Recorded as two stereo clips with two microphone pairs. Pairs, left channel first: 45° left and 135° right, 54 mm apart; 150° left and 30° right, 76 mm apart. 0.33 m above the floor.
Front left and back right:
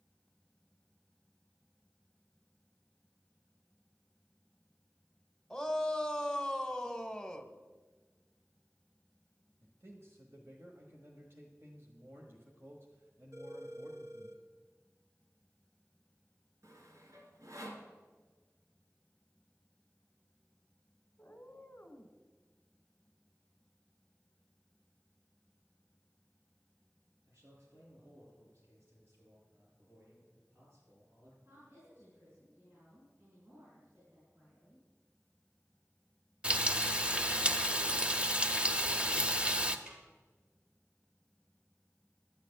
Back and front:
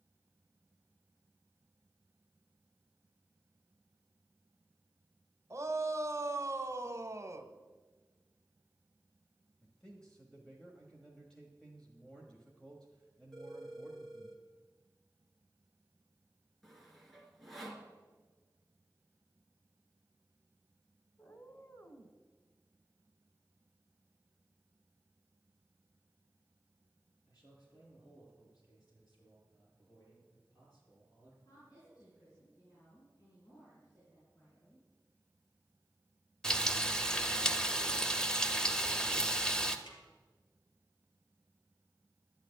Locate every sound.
5.5 s a shout: 35° right, 1.0 m
9.6 s a man speaking: 130° right, 1.4 m
13.3 s a phone ringing: 125° right, 1.5 m
16.6 s sawing: 120° right, 1.9 m
21.2 s a cat meowing: 110° left, 1.2 m
27.3 s a man speaking: 175° right, 7 m
31.4 s a woman speaking: straight behind, 5 m
36.4 s frying: 150° right, 0.8 m
39.9 s a snare drum: 155° left, 3 m